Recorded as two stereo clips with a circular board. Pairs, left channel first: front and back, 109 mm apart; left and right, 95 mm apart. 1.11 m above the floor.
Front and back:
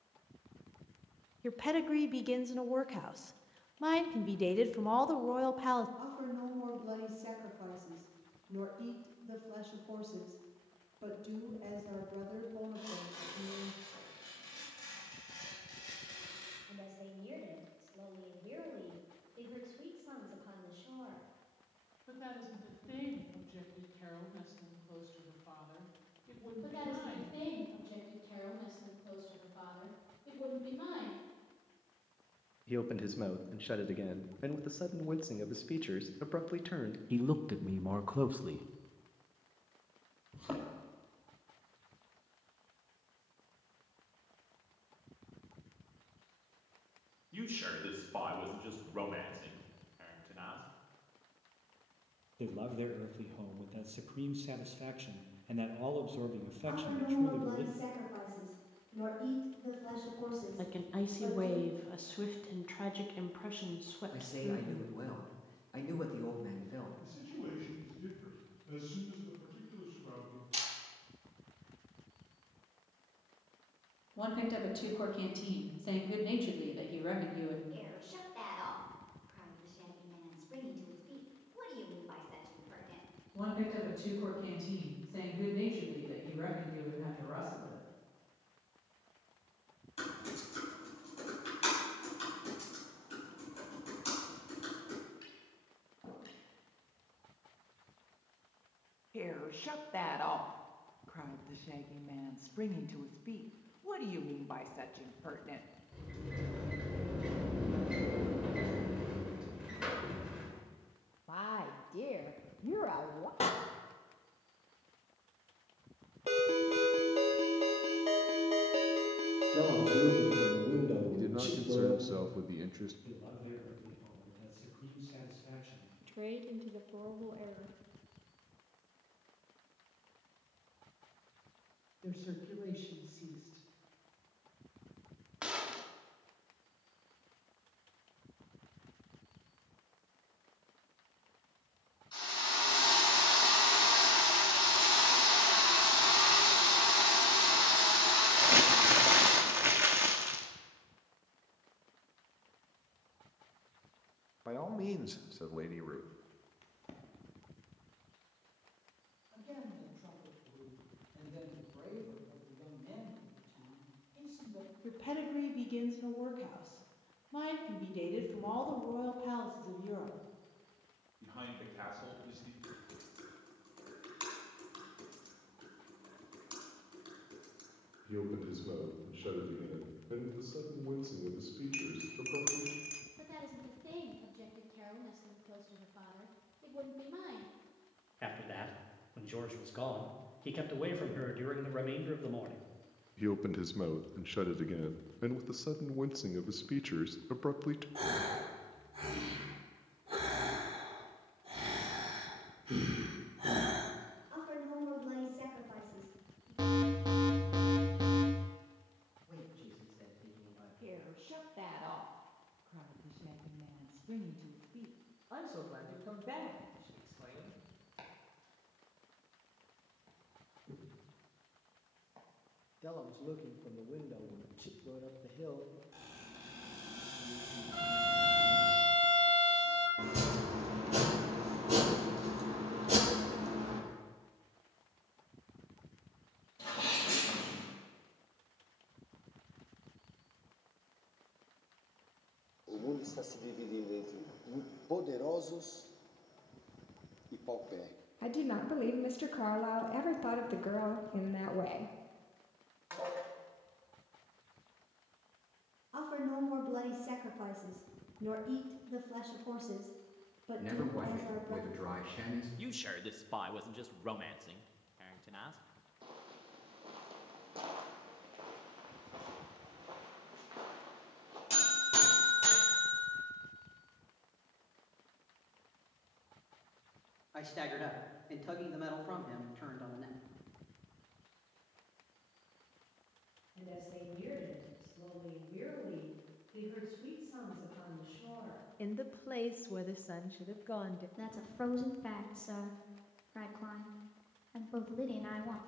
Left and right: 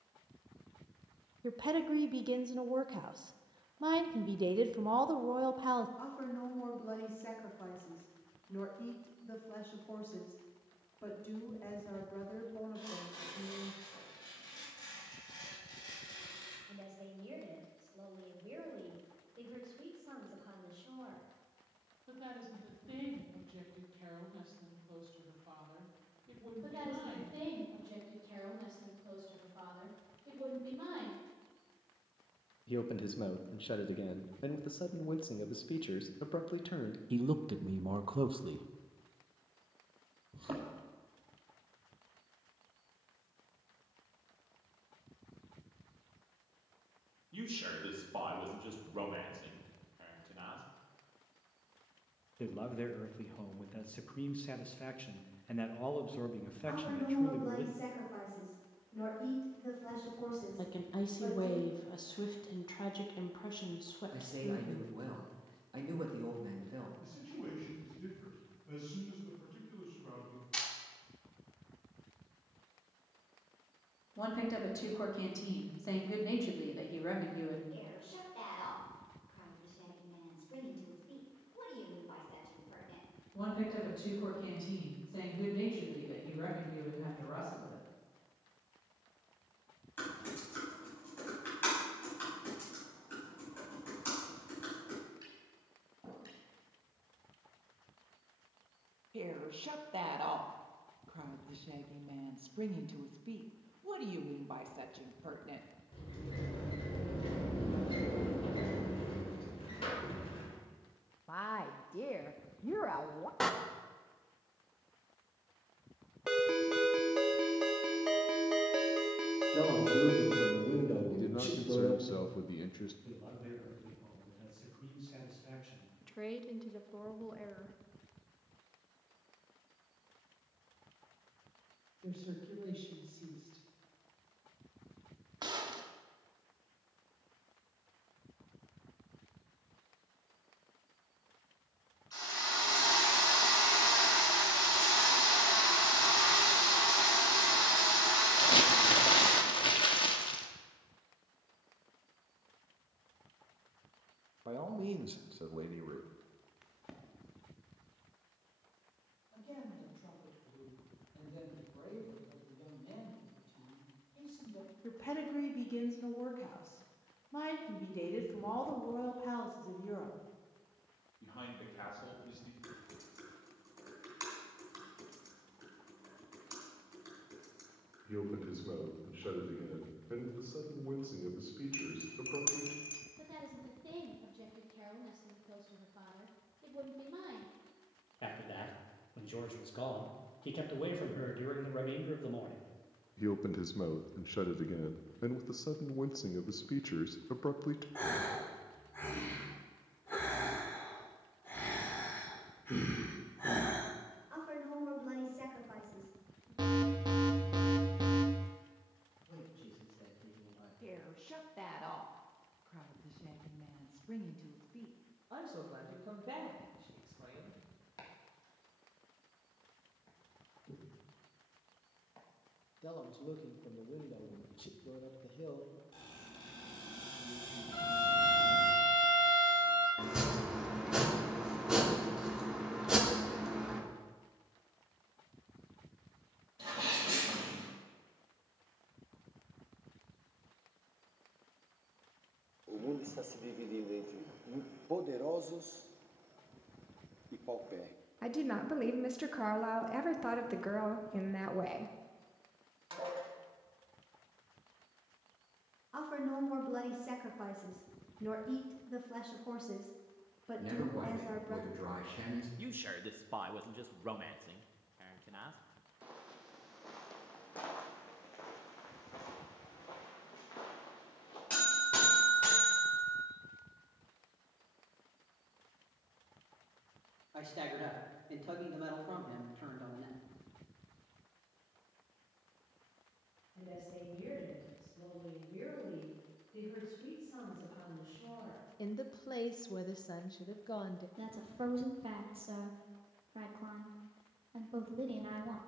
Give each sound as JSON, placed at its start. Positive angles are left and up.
{"t": 1.4, "sound": "a woman speaking", "azimuth_deg": -90, "distance_m": 0.6}
{"t": 6.0, "sound": "a woman speaking", "azimuth_deg": 160, "distance_m": 2.0}
{"t": 12.8, "sound": "tearing paper", "azimuth_deg": 50, "distance_m": 2.5}
{"t": 16.7, "sound": "a woman speaking", "azimuth_deg": -135, "distance_m": 2.5}
{"t": 22.1, "sound": "a woman speaking", "azimuth_deg": -65, "distance_m": 3.0}
{"t": 26.6, "sound": "a woman speaking", "azimuth_deg": -40, "distance_m": 4.5}
{"t": 32.7, "sound": "a man speaking", "azimuth_deg": 75, "distance_m": 0.7}
{"t": 37.1, "sound": "a man speaking", "azimuth_deg": -105, "distance_m": 0.6}
{"t": 40.3, "sound": "a thud", "azimuth_deg": -100, "distance_m": 2.5}
{"t": 47.3, "sound": "a man speaking", "azimuth_deg": -110, "distance_m": 2.0}
{"t": 52.4, "sound": "a man speaking", "azimuth_deg": 165, "distance_m": 1.0}
{"t": 56.6, "sound": "a woman speaking", "azimuth_deg": 30, "distance_m": 5.0}
{"t": 60.6, "sound": "a woman speaking", "azimuth_deg": 70, "distance_m": 1.1}
{"t": 64.1, "sound": "a man speaking", "azimuth_deg": -55, "distance_m": 1.9}
{"t": 67.0, "sound": "a man speaking", "azimuth_deg": 15, "distance_m": 5.5}
{"t": 70.5, "sound": "a camera shutter", "azimuth_deg": 170, "distance_m": 1.5}
{"t": 74.2, "sound": "a woman speaking", "azimuth_deg": 35, "distance_m": 1.9}
{"t": 77.7, "sound": "a woman speaking", "azimuth_deg": 90, "distance_m": 4.0}
{"t": 83.3, "sound": "a woman speaking", "azimuth_deg": 60, "distance_m": 4.5}
{"t": 90.0, "sound": "typing on a keyboard", "azimuth_deg": 25, "distance_m": 6.0}
{"t": 95.2, "sound": "tapping", "azimuth_deg": -45, "distance_m": 6.0}
{"t": 99.1, "sound": "a woman speaking", "azimuth_deg": -70, "distance_m": 1.0}
{"t": 105.9, "sound": "a sliding door", "azimuth_deg": 100, "distance_m": 2.5}
{"t": 111.3, "sound": "a woman speaking", "azimuth_deg": 20, "distance_m": 0.5}
{"t": 113.4, "sound": "a door slam", "azimuth_deg": 5, "distance_m": 0.8}
{"t": 116.3, "sound": "a ringtone", "azimuth_deg": -170, "distance_m": 1.2}
{"t": 119.5, "sound": "a man speaking", "azimuth_deg": 155, "distance_m": 2.5}
{"t": 121.1, "sound": "a man speaking", "azimuth_deg": 125, "distance_m": 0.5}
{"t": 123.0, "sound": "a man speaking", "azimuth_deg": -5, "distance_m": 5.0}
{"t": 126.0, "sound": "a woman speaking", "azimuth_deg": 175, "distance_m": 0.9}
{"t": 132.0, "sound": "a woman speaking", "azimuth_deg": -65, "distance_m": 2.5}
{"t": 135.4, "sound": "a gunshot", "azimuth_deg": -105, "distance_m": 0.8}
{"t": 142.1, "sound": "a drill", "azimuth_deg": 45, "distance_m": 5.5}
{"t": 148.4, "sound": "crumpling", "azimuth_deg": 115, "distance_m": 0.9}
{"t": 154.4, "sound": "a man speaking", "azimuth_deg": -90, "distance_m": 0.9}
{"t": 156.6, "sound": "a crack", "azimuth_deg": -5, "distance_m": 1.1}
{"t": 159.3, "sound": "a woman speaking", "azimuth_deg": 105, "distance_m": 5.0}
{"t": 164.8, "sound": "a woman speaking", "azimuth_deg": 30, "distance_m": 1.6}
{"t": 171.2, "sound": "a man speaking", "azimuth_deg": 125, "distance_m": 2.0}
{"t": 172.6, "sound": "typing on a keyboard", "azimuth_deg": -140, "distance_m": 3.0}
{"t": 178.1, "sound": "a man speaking", "azimuth_deg": -160, "distance_m": 3.5}
{"t": 181.7, "sound": "cutlery clinking", "azimuth_deg": 100, "distance_m": 0.9}
{"t": 183.2, "sound": "a woman speaking", "azimuth_deg": -125, "distance_m": 1.3}
{"t": 188.2, "sound": "a man speaking", "azimuth_deg": 80, "distance_m": 1.6}
{"t": 193.2, "sound": "a man speaking", "azimuth_deg": 90, "distance_m": 0.6}
{"t": 197.9, "sound": "a gasp", "azimuth_deg": 155, "distance_m": 1.3}
{"t": 204.3, "sound": "a woman speaking", "azimuth_deg": -155, "distance_m": 3.5}
{"t": 206.6, "sound": "an alarm", "azimuth_deg": -130, "distance_m": 1.0}
{"t": 209.3, "sound": "a man speaking", "azimuth_deg": 100, "distance_m": 6.0}
{"t": 210.8, "sound": "a woman speaking", "azimuth_deg": 175, "distance_m": 0.8}
{"t": 215.3, "sound": "a man speaking", "azimuth_deg": -120, "distance_m": 1.7}
{"t": 218.0, "sound": "chopping", "azimuth_deg": 135, "distance_m": 1.6}
{"t": 222.8, "sound": "a man speaking", "azimuth_deg": 70, "distance_m": 1.2}
{"t": 225.9, "sound": "a squeak", "azimuth_deg": 115, "distance_m": 4.5}
{"t": 227.7, "sound": "a violin", "azimuth_deg": 130, "distance_m": 1.4}
{"t": 230.0, "sound": "chopping", "azimuth_deg": -170, "distance_m": 1.7}
{"t": 236.6, "sound": "a sneeze", "azimuth_deg": -45, "distance_m": 4.5}
{"t": 242.7, "sound": "a man speaking", "azimuth_deg": -35, "distance_m": 0.6}
{"t": 248.2, "sound": "a woman speaking", "azimuth_deg": -5, "distance_m": 0.7}
{"t": 252.9, "sound": "dishes clattering", "azimuth_deg": -110, "distance_m": 1.6}
{"t": 255.9, "sound": "a woman speaking", "azimuth_deg": -170, "distance_m": 1.4}
{"t": 260.6, "sound": "a man speaking", "azimuth_deg": -100, "distance_m": 1.7}
{"t": 262.6, "sound": "a man speaking", "azimuth_deg": -95, "distance_m": 0.6}
{"t": 266.0, "sound": "footsteps", "azimuth_deg": -160, "distance_m": 1.9}
{"t": 271.5, "sound": "a buzzer", "azimuth_deg": 15, "distance_m": 5.0}
{"t": 277.3, "sound": "a man speaking", "azimuth_deg": -90, "distance_m": 2.5}
{"t": 283.6, "sound": "a woman speaking", "azimuth_deg": 45, "distance_m": 5.5}
{"t": 288.8, "sound": "a woman speaking", "azimuth_deg": 70, "distance_m": 0.7}
{"t": 291.2, "sound": "a woman speaking", "azimuth_deg": -80, "distance_m": 1.5}